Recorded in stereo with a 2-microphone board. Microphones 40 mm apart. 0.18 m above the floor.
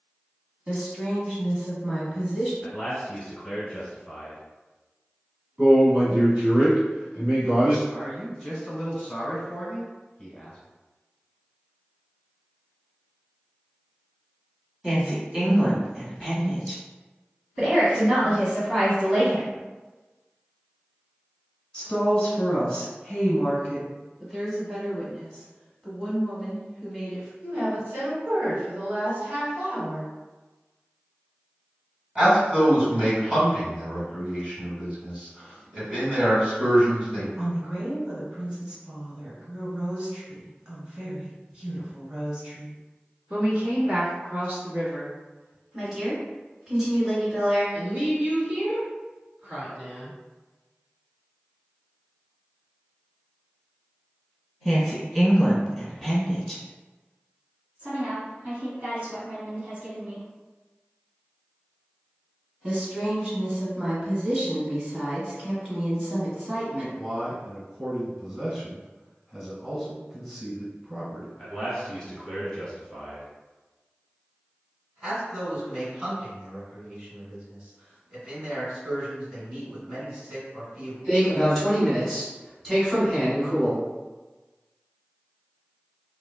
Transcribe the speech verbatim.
The strangeness of my position. At last he is declared justified. "Go, my dear curate, and may God—" "Are you just a little sorry for me?" he asked. Fancy England and a peonage. But Eric did not let his surprise delay him. "Stalls for us, Haymarket." "But there's a better witness, the one woman who made it." "You haven't said a word for the last half hour." Ask those who make hunting their recreation and business, if in their excursions they— On the grave of the prince's father grew a rose tree, a very beautiful rose tree. When we came back across the river— "My dear," continued Lady Bellair— "And leave you here?" cried Nan. Fancy England and a peonage. Summing up, I think that is what Redmond has given me. The strangeness of my position, besides, kept me in some excitement. Why, in according possession, has it also conceded property? At last he is declared justified. Ask those who make hunting their recreation or business, if in their excursions they meet with many sick or feeble— Bake about twenty minutes. Take from pan and cool.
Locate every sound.
0.7 s a woman speaking: 25° right (ahead or behind), 1.0 m
2.6 s a man speaking: 25° left (ahead or behind), 1.4 m
5.6 s a man speaking: 25° right (ahead or behind), 1.6 m
7.9 s a man speaking: 20° left (ahead or behind), 1.2 m
14.8 s a woman speaking: 15° right (ahead or behind), 1.1 m
17.6 s a woman speaking: 20° right (ahead or behind), 1.1 m
21.7 s a woman speaking: 15° left (ahead or behind), 1.3 m
24.2 s a woman speaking: 10° right (ahead or behind), 1.1 m
27.4 s a woman speaking: 50° right (ahead or behind), 1.8 m
32.1 s a man speaking: 25° right (ahead or behind), 1.6 m
37.4 s a woman speaking: 25° right (ahead or behind), 1.7 m
43.3 s a woman speaking: 40° right (ahead or behind), 1.4 m
45.7 s a woman speaking: 10° right (ahead or behind), 1.3 m
47.7 s a woman speaking: 45° right (ahead or behind), 1.9 m
54.6 s a woman speaking: 5° right (ahead or behind), 1.4 m
57.8 s a woman speaking: 25° right (ahead or behind), 1.9 m
62.6 s a woman speaking: 25° right (ahead or behind), 1.5 m
67.0 s a man speaking: 5° right (ahead or behind), 1.6 m
71.4 s a man speaking: 10° left (ahead or behind), 1.1 m
75.0 s a man speaking: 20° right (ahead or behind), 1.9 m
81.1 s a man speaking: 5° right (ahead or behind), 1.6 m